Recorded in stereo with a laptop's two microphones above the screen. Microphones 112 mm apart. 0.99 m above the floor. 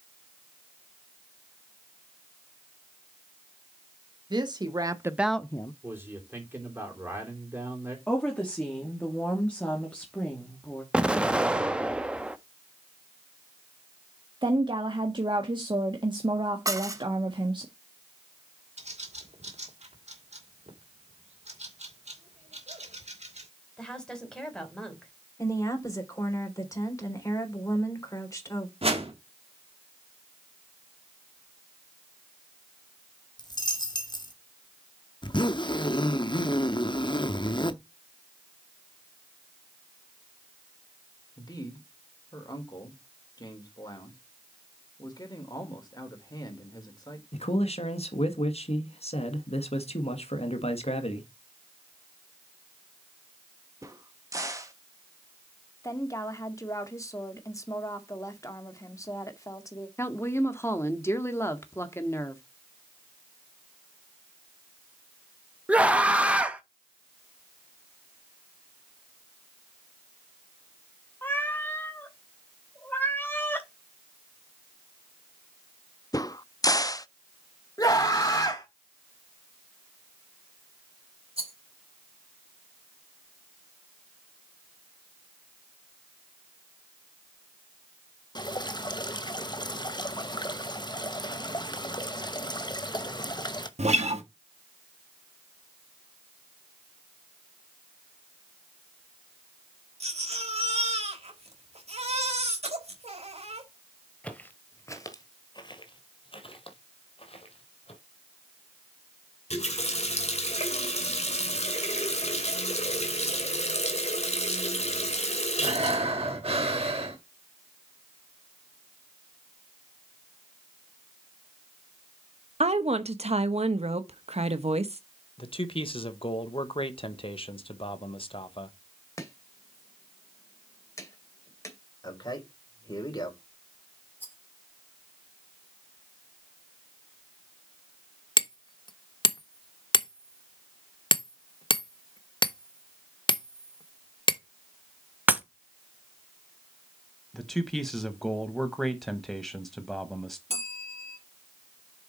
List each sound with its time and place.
4.3 s a woman speaking: 40° right (ahead or behind), 1.5 m; by 5.7 s 35° left (ahead or behind), 0.8 m
5.8 s a man speaking: 20° right (ahead or behind), 3.5 m
8.1 s a woman speaking: 10° left (ahead or behind), 2.5 m
10.9 s an explosion: 10° right (ahead or behind), 1.1 m
14.4 s a woman speaking: 45° right (ahead or behind), 1.4 m
16.6 s dishes clattering: 30° right (ahead or behind), 1.3 m
18.8 s a bird: 90° right, 2.5 m
23.8 s a woman speaking: 5° left (ahead or behind), 4 m
25.4 s a woman speaking: 30° left (ahead or behind), 3.5 m
28.8 s a whoosh: 60° right (ahead or behind), 2.5 m
33.4 s a dropped coin: 40° left (ahead or behind), 1.5 m
35.2 s a zipper: 45° left (ahead or behind), 0.6 m
41.4 s a man speaking: 35° left (ahead or behind), 3.5 m
47.3 s a man speaking: 65° left (ahead or behind), 1.6 m
53.8 s a crack: 30° right (ahead or behind), 1.5 m
55.8 s a woman speaking: 30° left (ahead or behind), 1.9 m
60.0 s a woman speaking: 25° left (ahead or behind), 1.8 m
65.7 s a scream: 10° right (ahead or behind), 1.6 m
71.2 s a cat meowing: 20° left (ahead or behind), 1.8 m
76.1 s a crack: 35° left (ahead or behind), 0.6 m
77.8 s a scream: 30° left (ahead or behind), 4 m
81.4 s a rattle: 60° right (ahead or behind), 2.5 m
88.3 s dripping: 40° left (ahead or behind), 0.8 m
93.8 s a guitar: 85° right, 1.4 m
100.0 s a baby crying: 70° right (ahead or behind), 3.5 m
104.2 s footsteps: 10° left (ahead or behind), 1.1 m; by 108.0 s 65° left (ahead or behind), 2 m
109.5 s a running tap: 75° left (ahead or behind), 2.5 m
115.6 s breathing: 65° right (ahead or behind), 1.8 m
122.6 s a woman speaking: 70° right (ahead or behind), 0.9 m
125.4 s a man speaking: 55° left (ahead or behind), 1.1 m
129.2 s chopping: 30° left (ahead or behind), 2.5 m
132.0 s a man speaking: 35° left (ahead or behind), 3.5 m
134.2 s a rattle: 15° left (ahead or behind), 3 m
138.4 s hammering: 45° left (ahead or behind), 0.8 m
145.3 s breaking glass: 15° right (ahead or behind), 1.1 m
147.3 s a man speaking: 5° left (ahead or behind), 0.8 m
150.5 s a bell: 70° right (ahead or behind), 3 m